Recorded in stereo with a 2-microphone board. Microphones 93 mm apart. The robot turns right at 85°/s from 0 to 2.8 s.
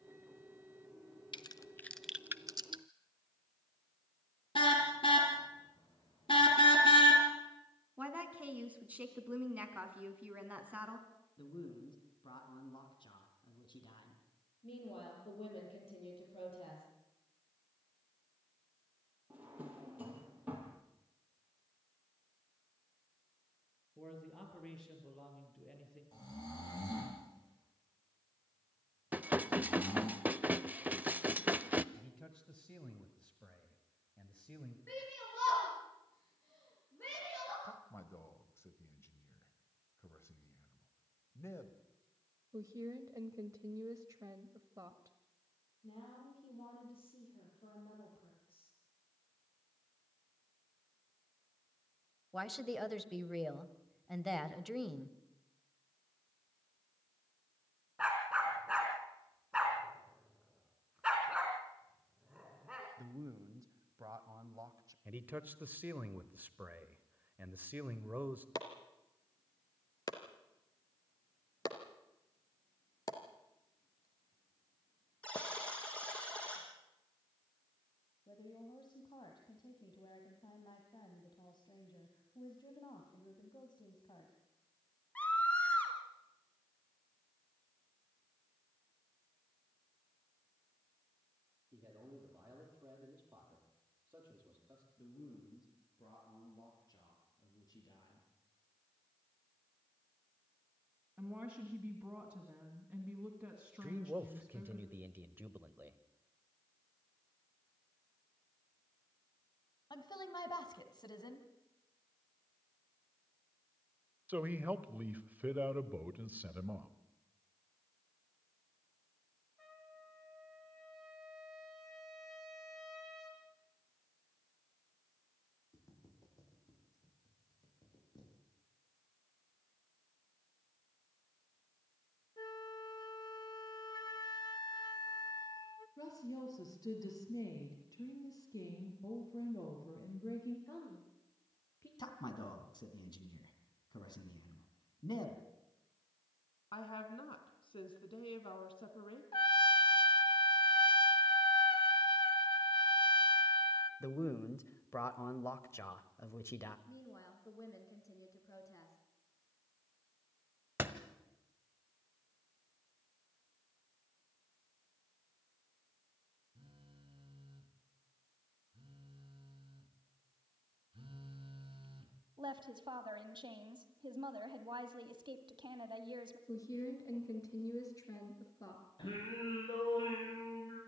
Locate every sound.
1.3 s a crack: 60° left (ahead or behind), 0.6 m; by 2.8 s 65° right (ahead or behind), 0.6 m
4.5 s a car horn: 65° left (ahead or behind), 3.5 m
8.0 s a woman speaking: 15° right (ahead or behind), 3 m
11.4 s a man speaking: 60° left (ahead or behind), 4 m
14.6 s a woman speaking: 80° left, 9 m
19.3 s a drawer: 15° right (ahead or behind), 4 m
24.0 s a man speaking: 5° left (ahead or behind), 5.5 m
26.1 s snoring: 50° left (ahead or behind), 7 m
29.1 s dishes clattering: 20° right (ahead or behind), 0.5 m
31.9 s a man speaking: 10° left (ahead or behind), 1.7 m
34.9 s a shout: 25° left (ahead or behind), 7 m
37.6 s a man speaking: 30° left (ahead or behind), 1.8 m
42.5 s a woman speaking: 35° right (ahead or behind), 1.1 m
45.8 s a woman speaking: 75° left (ahead or behind), 8.5 m
52.3 s a woman speaking: centre (ahead or behind), 1.3 m
58.0 s a dog barking: 10° right (ahead or behind), 4.5 m
63.0 s a man speaking: 40° right (ahead or behind), 1.4 m
65.0 s a man speaking: 20° right (ahead or behind), 1.0 m
68.5 s chopping: 40° left (ahead or behind), 1.9 m
75.2 s a buzzer: 15° left (ahead or behind), 4.5 m
78.3 s a woman speaking: 55° left (ahead or behind), 2.5 m
85.2 s a scream: 15° left (ahead or behind), 3.5 m
91.7 s a man speaking: 20° right (ahead or behind), 8 m
95.0 s a man speaking: 45° left (ahead or behind), 5 m
101.2 s a woman speaking: 15° right (ahead or behind), 2.5 m
103.8 s a man speaking: 20° right (ahead or behind), 1.0 m
109.9 s a woman speaking: 50° left (ahead or behind), 2.5 m
114.3 s a man speaking: 20° right (ahead or behind), 1.0 m
119.6 s a trumpet: centre (ahead or behind), 4 m
125.7 s footsteps: 35° left (ahead or behind), 7 m; by 128.3 s 50° left (ahead or behind), 6.5 m
132.4 s a flute: 50° left (ahead or behind), 0.6 m
136.0 s a woman speaking: 40° left (ahead or behind), 5 m
140.7 s a woman speaking: 30° left (ahead or behind), 5.5 m
142.0 s a man speaking: 50° left (ahead or behind), 3 m
146.7 s a woman speaking: 65° left (ahead or behind), 2.5 m
149.3 s a trumpet: 60° left (ahead or behind), 0.9 m
154.0 s a man speaking: 30° left (ahead or behind), 1.0 m
156.9 s a woman speaking: 35° left (ahead or behind), 3.5 m
160.8 s a door slam: 20° right (ahead or behind), 1.3 m
166.6 s a phone buzzing: 70° right (ahead or behind), 1.7 m
172.4 s a woman speaking: 55° right (ahead or behind), 2 m
176.5 s a woman speaking: 40° left (ahead or behind), 4.5 m
179.0 s singing: 60° left (ahead or behind), 8 m